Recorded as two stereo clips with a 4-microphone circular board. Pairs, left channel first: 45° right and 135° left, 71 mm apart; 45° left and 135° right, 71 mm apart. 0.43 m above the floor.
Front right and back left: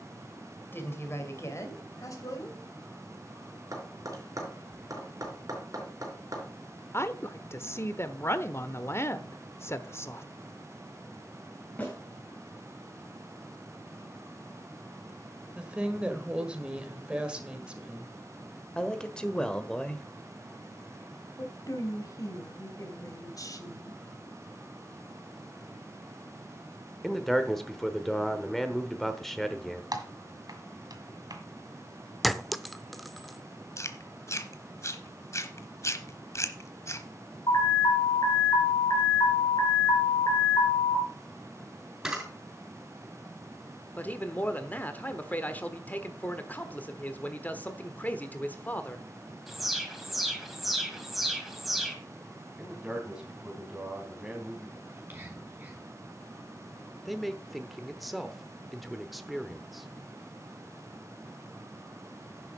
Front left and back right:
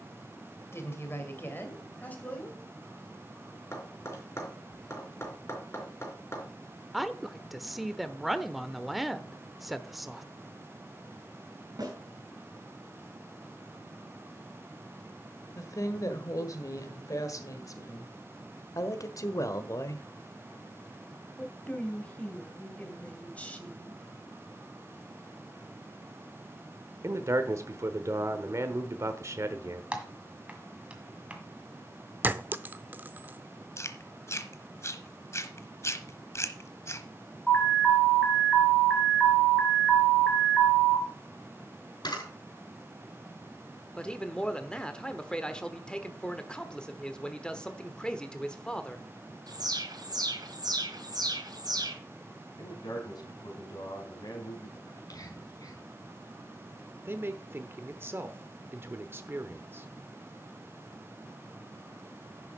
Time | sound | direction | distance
0.7 | a woman speaking | 5° left | 2 m
3.7 | tapping | 100° left | 4 m
6.9 | a woman speaking | 45° right | 0.9 m
11.8 | a snare drum | 110° right | 4.5 m
15.6 | a woman speaking | 65° left | 1.7 m
18.8 | a man speaking | 30° left | 1.2 m
21.4 | a woman speaking | 20° right | 2.5 m
27.0 | a man speaking | 130° right | 1.0 m
29.9 | typing on a keyboard | 155° left | 1.7 m
32.2 | a clink | 130° right | 0.5 m
33.8 | chewing | straight ahead | 1.0 m
37.5 | an alarm | 45° right | 7 m
42.0 | a camera shutter | 55° left | 5.5 m
44.0 | a man speaking | 15° right | 1.1 m
49.5 | an alarm | 135° right | 2 m
52.6 | a man speaking | 55° left | 4 m
54.9 | whispering | 75° left | 4.5 m
57.0 | a man speaking | 135° right | 0.9 m